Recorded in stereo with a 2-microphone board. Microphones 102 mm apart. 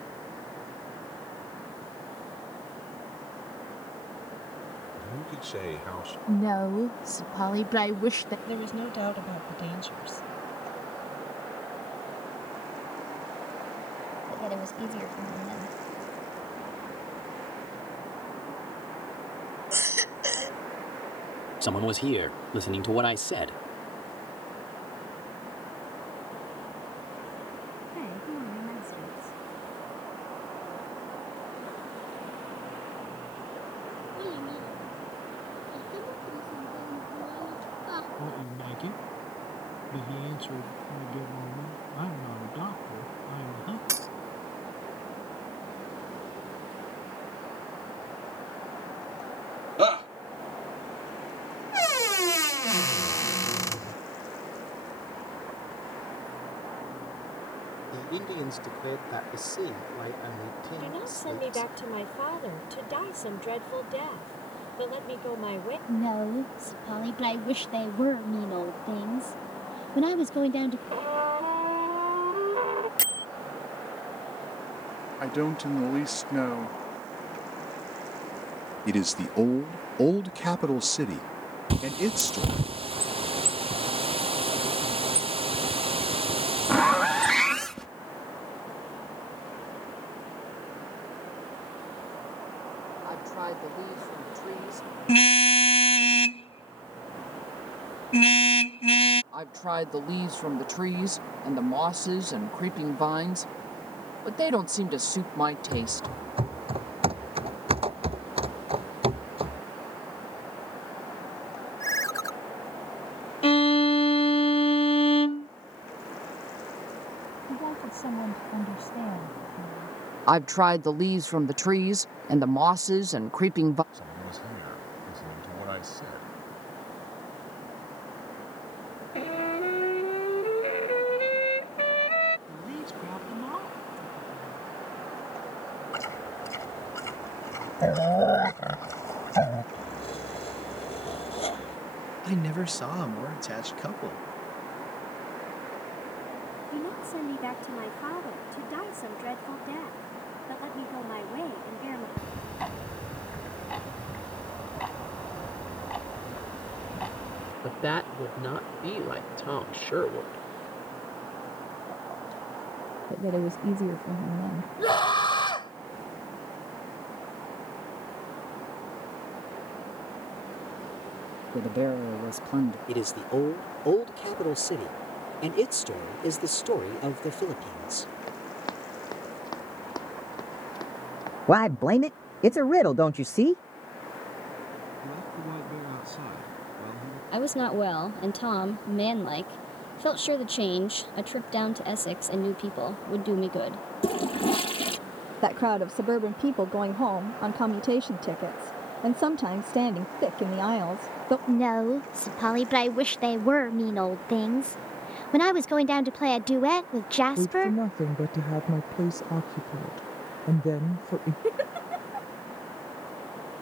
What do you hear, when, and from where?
5.0 s a man speaking: centre (ahead or behind); by 6.2 s 5° right (ahead or behind)
6.3 s a woman speaking: 35° left (ahead or behind)
8.5 s a woman speaking: 70° left (ahead or behind)
14.3 s a woman speaking: 10° left (ahead or behind)
19.7 s a baby crying: 25° right (ahead or behind)
21.6 s a man speaking: 65° left (ahead or behind)
27.9 s a woman speaking: 20° left (ahead or behind)
34.1 s a child speaking: 45° right (ahead or behind)
38.2 s a man speaking: 65° left (ahead or behind)
43.9 s a dropped coin: 30° right (ahead or behind)
49.8 s a shout: 70° right (ahead or behind)
51.7 s a squeak: 30° left (ahead or behind)
57.9 s a man speaking: 45° left (ahead or behind)
60.8 s a woman speaking: 80° left
65.9 s a woman speaking: 75° left (ahead or behind)
70.9 s a trumpet: 70° right (ahead or behind)
73.0 s a bell: 45° left (ahead or behind)
75.2 s a man speaking: centre (ahead or behind)
78.9 s a man speaking: centre (ahead or behind)
81.7 s a bird: 65° right (ahead or behind)
86.7 s a zipper: 5° left (ahead or behind)
93.0 s a woman speaking: 35° right (ahead or behind)
95.1 s a car horn: 70° left (ahead or behind)
99.3 s a woman speaking: 45° right (ahead or behind)
105.7 s running footsteps: 60° right (ahead or behind); by 109.6 s 70° right (ahead or behind)
111.8 s a ringtone: 30° left (ahead or behind)
113.4 s a violin: 65° left (ahead or behind)
117.5 s a woman speaking: 75° left (ahead or behind)
120.3 s a woman speaking: 35° right (ahead or behind)
123.9 s a man speaking: 45° right (ahead or behind)
129.2 s a trumpet: 75° left (ahead or behind)
132.5 s a woman speaking: 5° right (ahead or behind)
135.9 s chewing: 30° left (ahead or behind)
139.7 s keys jangling: 80° left
142.2 s a man speaking: centre (ahead or behind)
146.7 s a woman speaking: 25° left (ahead or behind)
152.2 s ticking: 10° left (ahead or behind)
157.6 s a woman speaking: 15° left (ahead or behind)
163.1 s a woman speaking: 65° right (ahead or behind)
164.8 s a scream: 50° left (ahead or behind)
171.5 s a man speaking: 70° right (ahead or behind)
172.9 s a man speaking: 85° left
178.3 s running footsteps: 40° left (ahead or behind)
181.5 s a man speaking: 25° left (ahead or behind)
185.0 s a man speaking: 70° right (ahead or behind)
187.3 s a woman speaking: 65° left (ahead or behind)
194.0 s a toilet flushing: 60° left (ahead or behind)
195.4 s a woman speaking: 45° right (ahead or behind)
201.5 s a woman speaking: 10° left (ahead or behind)
207.4 s a woman speaking: 35° left (ahead or behind)
211.4 s a giggle: 20° right (ahead or behind)